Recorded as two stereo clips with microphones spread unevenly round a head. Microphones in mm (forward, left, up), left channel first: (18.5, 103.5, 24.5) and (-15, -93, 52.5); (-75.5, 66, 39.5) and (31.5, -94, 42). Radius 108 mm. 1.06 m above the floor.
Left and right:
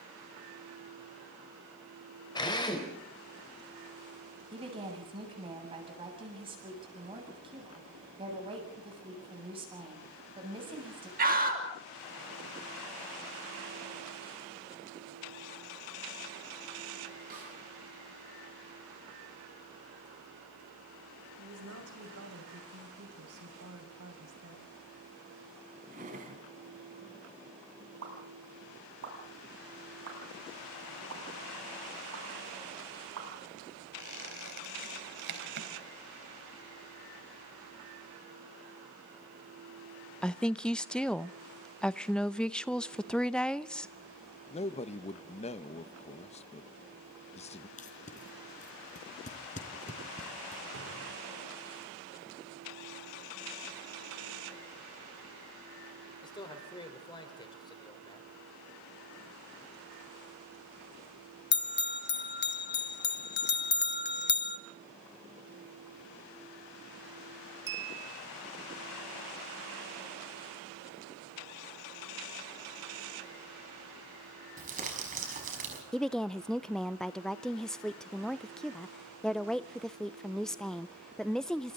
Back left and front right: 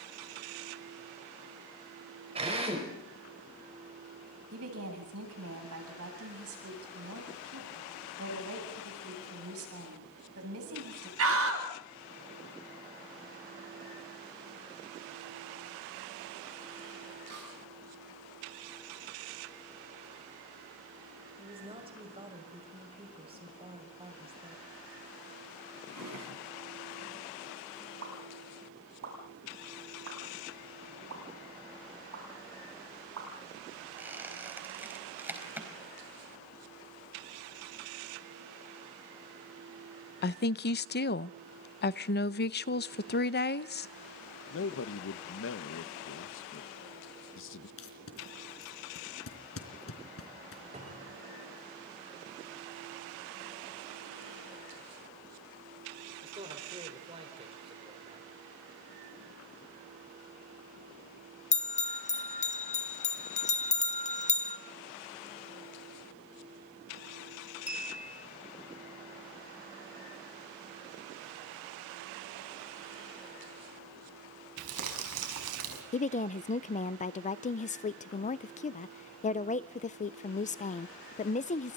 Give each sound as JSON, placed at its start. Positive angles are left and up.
{"t": 2.4, "sound": "a drill", "azimuth_deg": 10, "distance_m": 4.0}
{"t": 4.5, "sound": "a woman speaking", "azimuth_deg": -35, "distance_m": 8.0}
{"t": 11.2, "sound": "a scream", "azimuth_deg": -50, "distance_m": 3.0}
{"t": 17.3, "sound": "a snare drum", "azimuth_deg": -50, "distance_m": 10.0}
{"t": 21.4, "sound": "a woman speaking", "azimuth_deg": -120, "distance_m": 5.5}
{"t": 25.9, "sound": "a drawer", "azimuth_deg": -45, "distance_m": 3.0}
{"t": 28.0, "sound": "a pop", "azimuth_deg": -75, "distance_m": 9.0}
{"t": 34.0, "sound": "a squeak", "azimuth_deg": -135, "distance_m": 4.5}
{"t": 40.2, "sound": "a woman speaking", "azimuth_deg": 165, "distance_m": 0.6}
{"t": 44.5, "sound": "a man speaking", "azimuth_deg": 135, "distance_m": 1.1}
{"t": 47.8, "sound": "tape being pulled", "azimuth_deg": 140, "distance_m": 3.5}
{"t": 50.7, "sound": "a cupboard door", "azimuth_deg": -115, "distance_m": 7.5}
{"t": 56.2, "sound": "a man speaking", "azimuth_deg": 10, "distance_m": 4.5}
{"t": 61.5, "sound": "a bell", "azimuth_deg": 75, "distance_m": 1.3}
{"t": 67.7, "sound": "a clink", "azimuth_deg": -140, "distance_m": 1.7}
{"t": 74.6, "sound": "crumpling", "azimuth_deg": -45, "distance_m": 5.5}
{"t": 75.9, "sound": "a woman speaking", "azimuth_deg": 155, "distance_m": 0.5}